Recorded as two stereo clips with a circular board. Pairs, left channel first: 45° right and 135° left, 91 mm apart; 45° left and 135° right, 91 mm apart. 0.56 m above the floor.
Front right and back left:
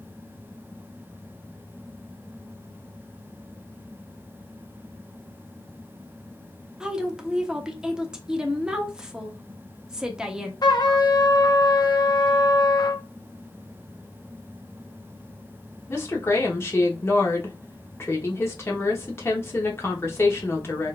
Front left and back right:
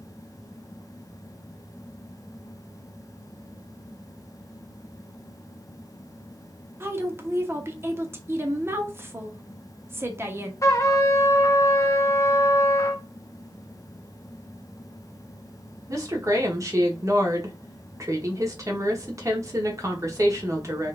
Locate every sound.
6.8 s a woman speaking: 150° right, 0.7 m
10.6 s a trumpet: 5° right, 0.6 m
15.9 s a woman speaking: 95° right, 1.0 m